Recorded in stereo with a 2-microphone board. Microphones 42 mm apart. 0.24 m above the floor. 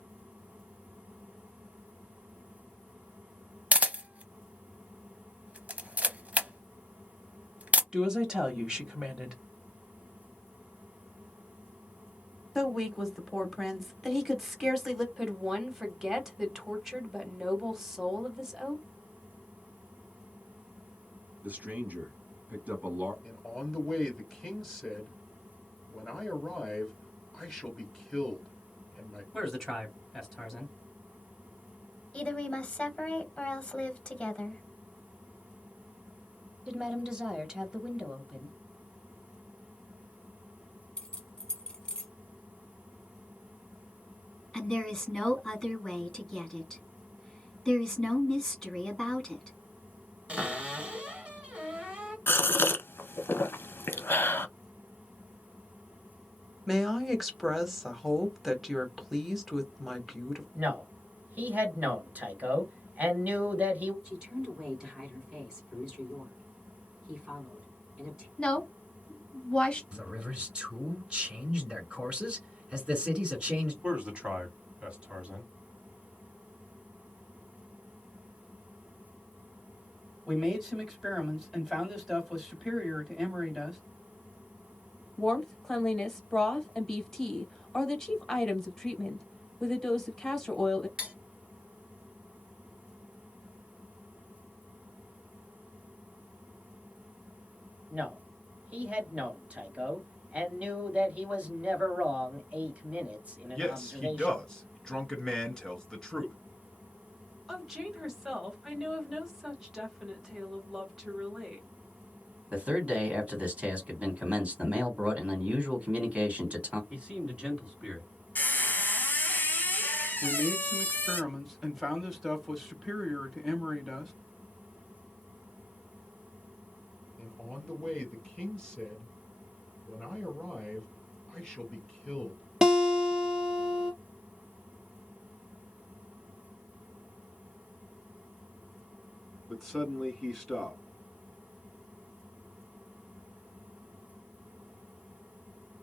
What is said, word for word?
Do as I tell you, she commanded. So weak was the poor prince that he could scarcely lift. Could one forget the tortured but noble soul of this oak? The stranger picked up a large... And on the way the king said, when I arrive, I shall be killed. And my... Where's the tribe? Asked Tarzan. Either we must separate or else live together. Did Madame desire to have the window open? And there is no other way to get it. There is no mystery about it. May I express a hope that you are pleased with my beautiful... No. He had known Tycho and knew that he... She turned away to hide her face from Mister York. He followed and obtained... No. Why sh... The rivers, too, changed their courses? As the cities have changed... Where's the tribe? Asked Tarzan. We made some experiments and found this stuff was superior to emery dust. Warmth, cleanliness, broth, and beef tea are the chief items of treatment, with a dose of castor oil. No, he had known Tycho and knew that he was never wrong eight minutes in an yes, observation. Yes, he does. Drunken man tells the truth. Of Jane herself, I know of no such definite tale of love to relate. The third day after this task had been commenced, the mail brought an unusual communication to Tom. He seemed a gentle spirit. We made some experiments and found this stuff was superior to emery dust. And on the way, the king said, when I arrive, I shall be killed. But suddenly he stopped.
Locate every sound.
3.7 s a camera shutter: 35° right (ahead or behind), 0.6 m
7.9 s a woman speaking: 15° right (ahead or behind), 1.0 m
12.6 s a woman speaking: 5° right (ahead or behind), 1.0 m
15.2 s a woman speaking: 10° right (ahead or behind), 1.1 m
21.4 s a man speaking: 40° right (ahead or behind), 1.8 m
23.2 s a man speaking: centre (ahead or behind), 1.0 m
29.3 s a man speaking: centre (ahead or behind), 2.5 m
32.1 s a woman speaking: 20° left (ahead or behind), 0.9 m
36.7 s a woman speaking: 15° right (ahead or behind), 0.9 m
41.0 s keys jangling: 20° left (ahead or behind), 1.1 m
44.5 s a woman speaking: 10° left (ahead or behind), 2.5 m
50.3 s a cupboard door: 25° right (ahead or behind), 2 m
52.3 s a gasp: 60° left (ahead or behind), 0.6 m
56.7 s a woman speaking: 5° right (ahead or behind), 0.9 m
60.5 s a man speaking: 40° right (ahead or behind), 1.5 m
64.0 s a woman speaking: 20° right (ahead or behind), 2.5 m
68.4 s a woman speaking: 25° left (ahead or behind), 1.1 m
69.9 s a man speaking: 20° right (ahead or behind), 2.5 m
73.8 s a man speaking: 25° right (ahead or behind), 1.7 m
80.3 s a man speaking: 10° right (ahead or behind), 1.6 m
85.2 s a woman speaking: 10° left (ahead or behind), 1.2 m
91.0 s cutlery clinking: 25° right (ahead or behind), 2.5 m
97.9 s a man speaking: 30° right (ahead or behind), 1.3 m
103.5 s a man speaking: 10° left (ahead or behind), 2.5 m
107.5 s a woman speaking: 10° right (ahead or behind), 1.2 m
112.5 s a man speaking: 30° right (ahead or behind), 2 m
116.9 s a man speaking: 25° right (ahead or behind), 2.5 m
118.3 s a squeak: 45° left (ahead or behind), 0.8 m
120.2 s a man speaking: 5° right (ahead or behind), 1.1 m
127.2 s a man speaking: 15° left (ahead or behind), 2.5 m
132.6 s a guitar: 15° right (ahead or behind), 0.9 m
139.5 s a man speaking: centre (ahead or behind), 2 m